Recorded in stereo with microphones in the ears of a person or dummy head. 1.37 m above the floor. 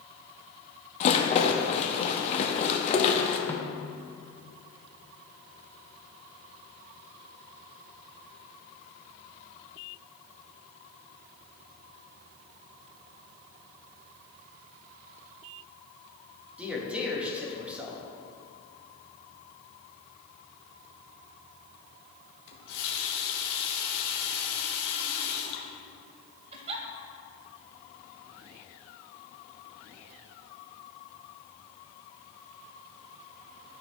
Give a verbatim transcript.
Dear, dear, she said to herself.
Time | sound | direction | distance
1.0 | a rattle | 45° left (ahead or behind) | 1.0 m
3.5 | a snare drum | 5° left (ahead or behind) | 0.6 m
16.6 | a man speaking | centre (ahead or behind) | 1.7 m
22.5 | a running tap | 70° left (ahead or behind) | 1.2 m
26.5 | a giggle | 30° right (ahead or behind) | 0.8 m